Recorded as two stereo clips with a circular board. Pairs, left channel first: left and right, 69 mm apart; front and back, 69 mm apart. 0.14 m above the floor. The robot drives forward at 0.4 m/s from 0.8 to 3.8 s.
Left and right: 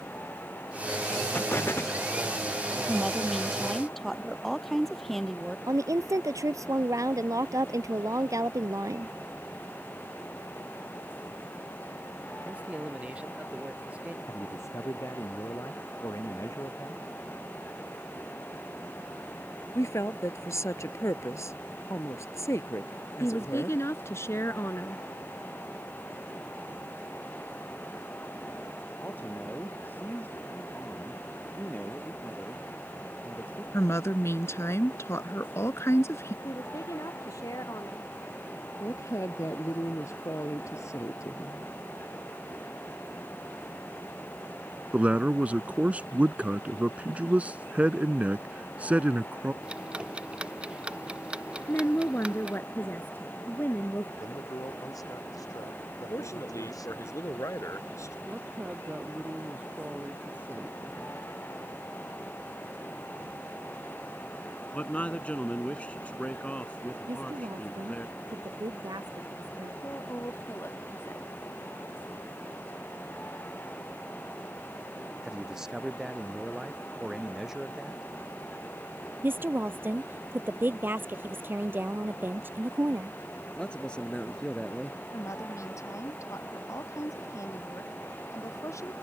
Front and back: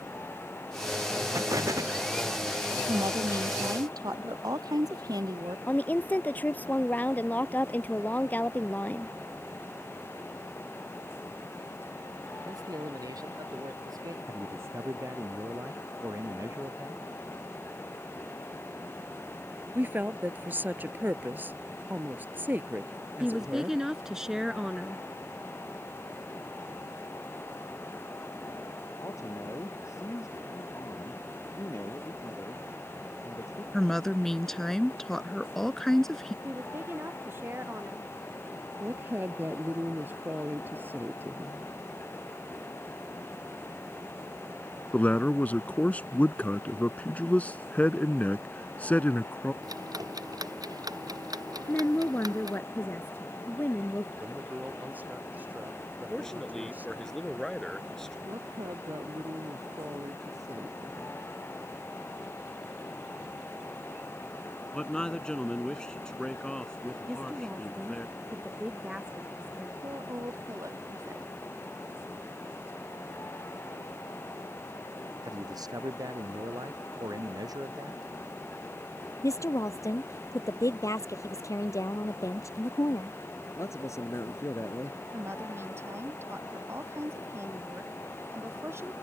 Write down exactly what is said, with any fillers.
Mother Meantime taught her all kinds of handiwork. On the instant, the troop swung round and locked up into a long galloping line. What's the elimination of the word escape? Have you discovered that in your life or any measure of that? We felt that for such a purpose, almost sacred, as he was big enough to share honor. Her mother, meantime, taught her all kinds of... He was big enough to share honor. What had that little Miss Crawley to say to him? The latter was a coarse woodcut of a pugilist's head and neck set in a crop. Men will wonder what possessed him. Women will... Then the girl unsnapped the strap. Fortunately for his little rider... What had that little Miss Crawley to say to him? What neither gentleman wished to break off with a harsh and declared. Took the big basket and poor old Philip, he said. Have you discovered that in your life, or any measure of that? Mister Ralston put the big basket he was carrying down on a bench in the corner. Lots of us have known feel that way. Her mother, meantime, taught her all kinds of handiwork, and before she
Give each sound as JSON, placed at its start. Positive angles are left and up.
{"t": 1.3, "sound": "an explosion", "azimuth_deg": 145}
{"t": 2.9, "sound": "a woman speaking", "azimuth_deg": 175}
{"t": 5.7, "sound": "a woman speaking", "azimuth_deg": -60}
{"t": 12.4, "sound": "a man speaking", "azimuth_deg": -160}
{"t": 14.2, "sound": "a man speaking", "azimuth_deg": 135}
{"t": 19.8, "sound": "a woman speaking", "azimuth_deg": 125}
{"t": 23.2, "sound": "a woman speaking", "azimuth_deg": 100}
{"t": 29.0, "sound": "a man speaking", "azimuth_deg": 30}
{"t": 33.7, "sound": "a woman speaking", "azimuth_deg": 80}
{"t": 36.4, "sound": "a woman speaking", "azimuth_deg": 125}
{"t": 38.8, "sound": "a woman speaking", "azimuth_deg": 125}
{"t": 44.9, "sound": "a man speaking", "azimuth_deg": -40}
{"t": 49.6, "sound": "ticking", "azimuth_deg": -165}
{"t": 51.7, "sound": "a woman speaking", "azimuth_deg": 45}
{"t": 54.2, "sound": "a man speaking", "azimuth_deg": 115}
{"t": 56.1, "sound": "a man speaking", "azimuth_deg": 80}
{"t": 58.2, "sound": "a woman speaking", "azimuth_deg": -160}
{"t": 64.7, "sound": "a man speaking", "azimuth_deg": 60}
{"t": 67.1, "sound": "a woman speaking", "azimuth_deg": -100}
{"t": 69.8, "sound": "a woman speaking", "azimuth_deg": 140}
{"t": 75.2, "sound": "a man speaking", "azimuth_deg": -170}
{"t": 79.2, "sound": "a woman speaking", "azimuth_deg": -35}
{"t": 83.6, "sound": "a man speaking", "azimuth_deg": 20}
{"t": 85.1, "sound": "a woman speaking", "azimuth_deg": 130}